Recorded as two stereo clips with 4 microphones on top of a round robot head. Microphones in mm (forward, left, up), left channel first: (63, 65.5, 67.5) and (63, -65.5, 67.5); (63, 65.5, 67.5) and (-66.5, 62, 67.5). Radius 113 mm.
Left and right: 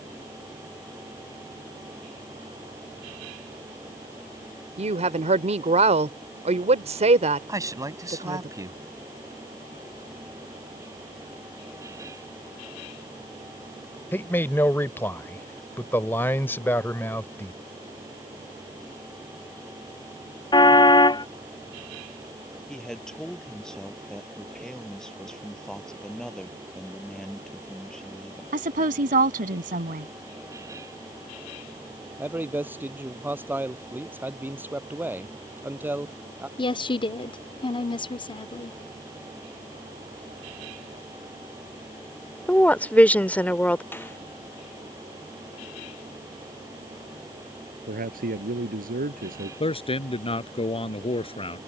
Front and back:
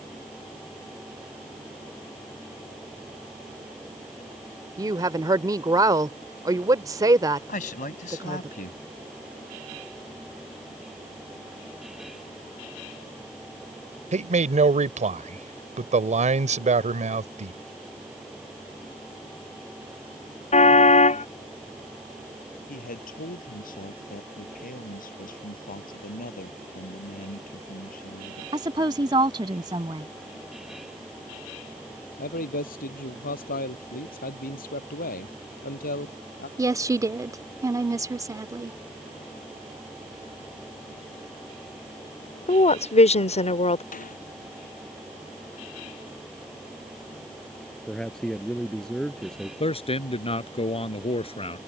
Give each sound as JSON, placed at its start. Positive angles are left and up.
{"t": 4.8, "sound": "a woman speaking", "azimuth_deg": -115}
{"t": 7.5, "sound": "a man speaking", "azimuth_deg": -25}
{"t": 14.1, "sound": "a man speaking", "azimuth_deg": 165}
{"t": 20.5, "sound": "a car horn", "azimuth_deg": 35}
{"t": 22.7, "sound": "a man speaking", "azimuth_deg": 5}
{"t": 28.5, "sound": "a woman speaking", "azimuth_deg": -115}
{"t": 32.2, "sound": "a man speaking", "azimuth_deg": -15}
{"t": 36.6, "sound": "a woman speaking", "azimuth_deg": 125}
{"t": 42.5, "sound": "a woman speaking", "azimuth_deg": 15}
{"t": 43.9, "sound": "a snare drum", "azimuth_deg": 15}
{"t": 47.9, "sound": "a man speaking", "azimuth_deg": -85}
{"t": 49.6, "sound": "a man speaking", "azimuth_deg": 45}